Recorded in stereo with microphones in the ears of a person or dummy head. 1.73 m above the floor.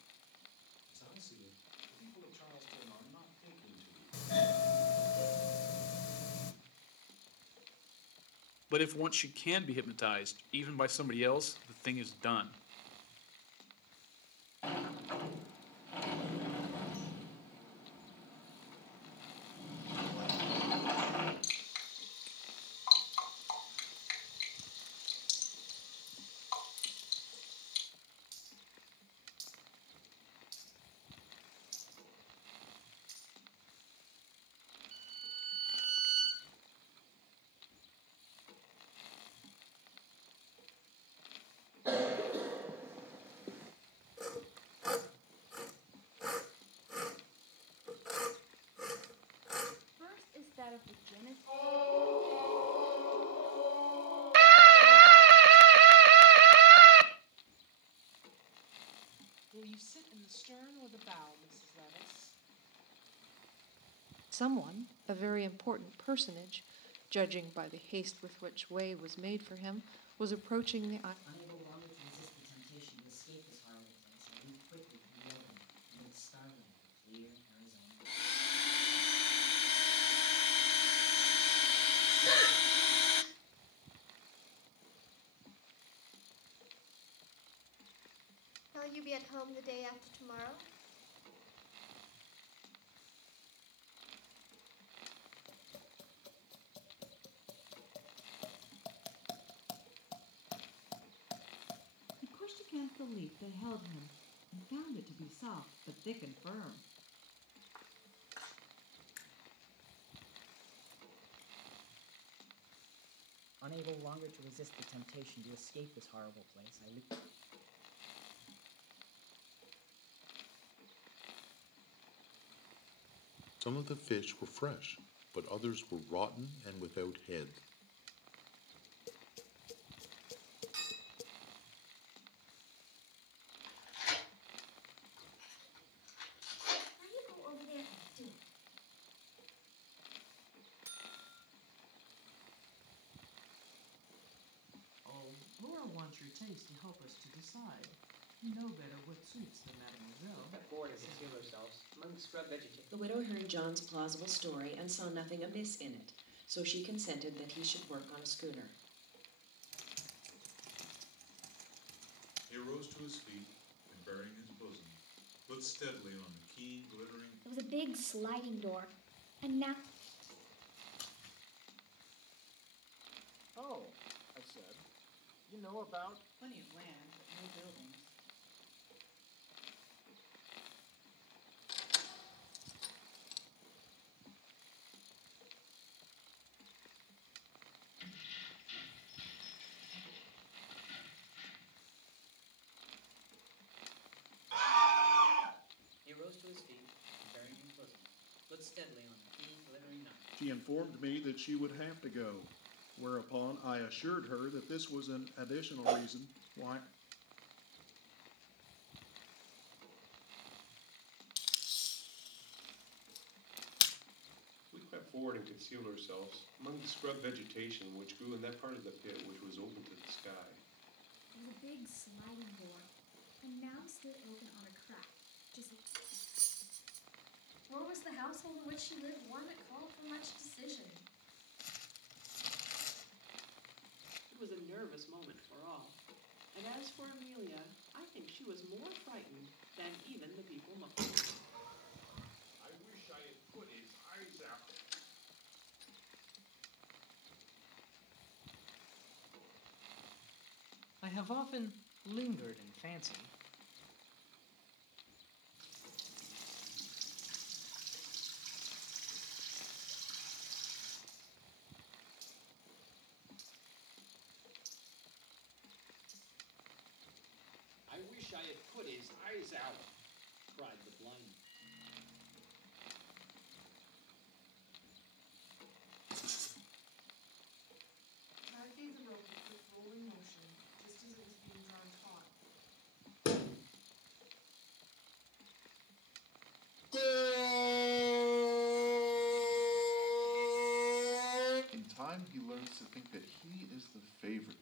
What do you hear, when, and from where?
0.9 s a man speaking: 80° left, 9.5 m; by 5.1 s 85° left, 6 m
4.1 s a doorbell: 60° left (ahead or behind), 1.5 m
8.7 s a man speaking: 40° left (ahead or behind), 0.6 m
14.6 s a sliding door: 15° left (ahead or behind), 5 m
21.4 s dripping: 60° left (ahead or behind), 6 m
28.3 s a dropped coin: 20° right (ahead or behind), 5 m
34.9 s a violin: 35° right (ahead or behind), 1.6 m
41.9 s a cough: 5° right (ahead or behind), 0.8 m
44.2 s sawing: centre (ahead or behind), 2.5 m
50.0 s a woman speaking: 10° right (ahead or behind), 3.5 m
51.5 s a scream: 80° left, 7.5 m
54.3 s a scream: 65° right (ahead or behind), 1.1 m
59.5 s a woman speaking: 10° left (ahead or behind), 3 m
64.3 s a woman speaking: 40° right (ahead or behind), 0.7 m
71.2 s a man speaking: 75° left (ahead or behind), 7 m
78.0 s a blender: 25° left (ahead or behind), 0.8 m
82.2 s breathing: 25° left (ahead or behind), 1.1 m
88.7 s a woman speaking: 50° left (ahead or behind), 1.2 m
95.5 s tapping: 35° left (ahead or behind), 1.8 m
102.2 s a woman speaking: 40° left (ahead or behind), 1.2 m
107.8 s footsteps: 20° left (ahead or behind), 4.5 m
109.2 s a crack: 65° left (ahead or behind), 4 m
113.6 s a man speaking: 65° right (ahead or behind), 0.6 m
117.1 s a snare drum: 30° left (ahead or behind), 3 m
123.6 s a man speaking: 25° left (ahead or behind), 0.6 m
129.1 s tapping: 55° left (ahead or behind), 0.7 m
130.7 s a clink: 15° right (ahead or behind), 5.5 m
133.7 s tearing paper: 85° left, 9 m
137.0 s a woman speaking: 85° left, 7.5 m
140.8 s a buzzer: 10° right (ahead or behind), 1.6 m
145.1 s a woman speaking: 75° right (ahead or behind), 1.5 m
150.3 s a man speaking: 20° right (ahead or behind), 6.5 m
152.9 s a woman speaking: 40° right (ahead or behind), 3 m
159.6 s typing on a keyboard: 45° right (ahead or behind), 1.6 m
162.5 s a man speaking: 85° left, 7 m
167.4 s a woman speaking: 35° right (ahead or behind), 1.9 m
169.8 s sawing: 75° left (ahead or behind), 6.5 m
173.6 s a man speaking: 5° left (ahead or behind), 1.9 m
176.4 s a woman speaking: 5° left (ahead or behind), 5 m
181.7 s keys jangling: 35° left (ahead or behind), 1.3 m
188.0 s keys jangling: 45° left (ahead or behind), 3 m
194.5 s a scream: 60° right (ahead or behind), 5.5 m
196.1 s a man speaking: 45° right (ahead or behind), 3 m
200.4 s a man speaking: 80° left, 0.9 m
205.8 s a whoosh: 40° right (ahead or behind), 0.5 m
211.4 s tape being pulled: 30° left (ahead or behind), 1.2 m
214.7 s a man speaking: 40° right (ahead or behind), 3 m
221.3 s a woman speaking: 60° left (ahead or behind), 4 m
225.9 s cutlery clinking: 60° right (ahead or behind), 2 m
227.7 s a woman speaking: 70° left (ahead or behind), 5 m
231.6 s crumpling: 40° left (ahead or behind), 0.9 m
234.3 s a woman speaking: 40° right (ahead or behind), 3.5 m
241.0 s a door slam: 70° right (ahead or behind), 5 m
242.6 s a man speaking: 15° right (ahead or behind), 6.5 m
244.7 s keys jangling: 50° left (ahead or behind), 2 m
251.0 s a man speaking: 45° left (ahead or behind), 1.6 m
255.5 s a running tap: 40° right (ahead or behind), 8 m
261.1 s a dropped coin: 45° right (ahead or behind), 6.5 m
267.9 s a man speaking: 35° right (ahead or behind), 3.5 m
271.4 s a microwave: 30° right (ahead or behind), 8 m
276.1 s writing: 65° right (ahead or behind), 4.5 m
278.5 s a woman speaking: 80° left, 9.5 m
283.2 s a thud: 60° left (ahead or behind), 3 m
286.9 s a shout: 35° left (ahead or behind), 3 m
291.7 s a man speaking: centre (ahead or behind), 2.5 m